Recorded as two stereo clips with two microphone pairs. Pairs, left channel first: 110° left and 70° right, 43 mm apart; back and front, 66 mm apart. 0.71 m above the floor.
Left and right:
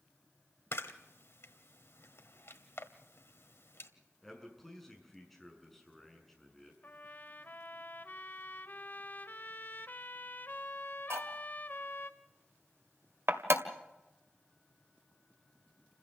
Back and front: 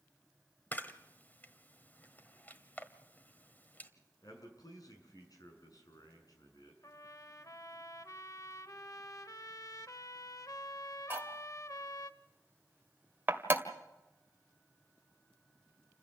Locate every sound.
0.7 s a camera shutter: 120° left, 1.4 m
4.2 s a man speaking: 160° right, 6.5 m
6.8 s a trumpet: 150° left, 1.0 m
11.1 s cutlery clinking: 60° right, 1.9 m